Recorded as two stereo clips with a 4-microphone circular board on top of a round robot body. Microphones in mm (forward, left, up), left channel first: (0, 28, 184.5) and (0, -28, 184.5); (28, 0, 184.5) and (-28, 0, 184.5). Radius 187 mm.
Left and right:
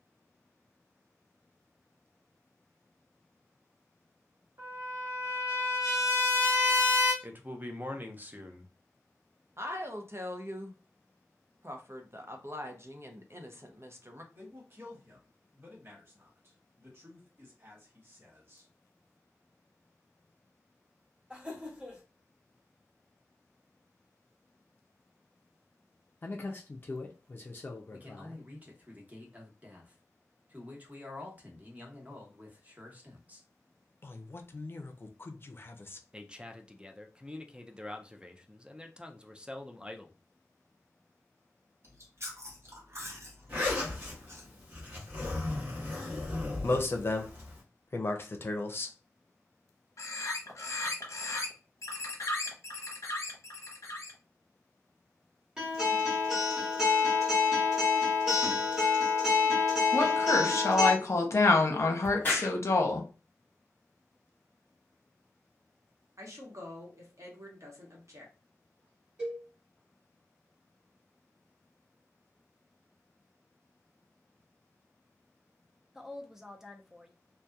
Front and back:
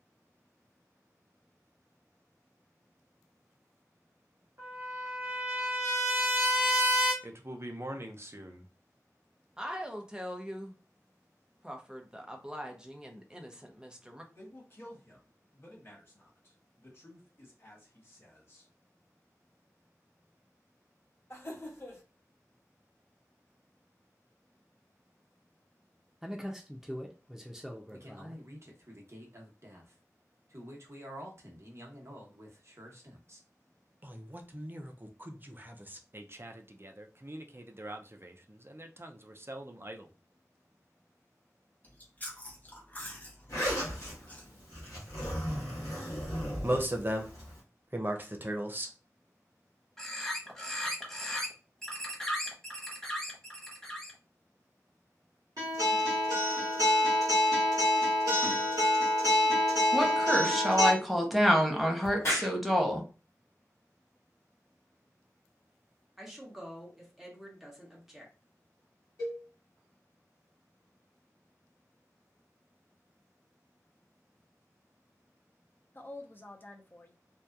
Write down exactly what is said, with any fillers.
It will be morning soon. I'll tell you, proffered the obliging and innocent Mister Mer- They will kill him, but it matters not. The truth is as he says. I'm accustomed to it, was her sole reply. We can only reach it through the gate of death, to which we are all tending, young and old, with sure steps. By what miracle could you have us? They chatted together, communicated their observations, and their tongues were seldom idle. Most of them, remarked the turtles. What curse shall I call down on hearts so dull? I shall go if Edward doesn't object. The old was all done for.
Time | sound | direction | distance
4.6 | a trumpet | 130° right | 0.8 m
7.2 | a man speaking | 145° right | 0.6 m
9.6 | a woman speaking | 110° right | 0.7 m
14.3 | a man speaking | 45° right | 1.4 m
21.3 | laughter | 20° right | 1.6 m
26.2 | a man speaking | 100° left | 0.6 m
27.9 | a man speaking | 150° right | 1.0 m
34.0 | a man speaking | 130° left | 0.6 m
36.1 | a man speaking | 155° right | 0.5 m
41.8 | chewing | 60° right | 1.0 m
43.5 | a zipper | 25° right | 1.0 m
46.6 | a man speaking | 130° left | 0.7 m
50.0 | a bird | 75° left | 0.9 m
55.6 | a guitar | 170° right | 0.8 m
59.9 | a woman speaking | 90° left | 0.9 m
62.0 | a crack | 40° left | 1.0 m
66.2 | a woman speaking | 95° right | 1.2 m
69.2 | a cowbell | 25° right | 1.3 m
76.0 | a woman speaking | 10° right | 0.8 m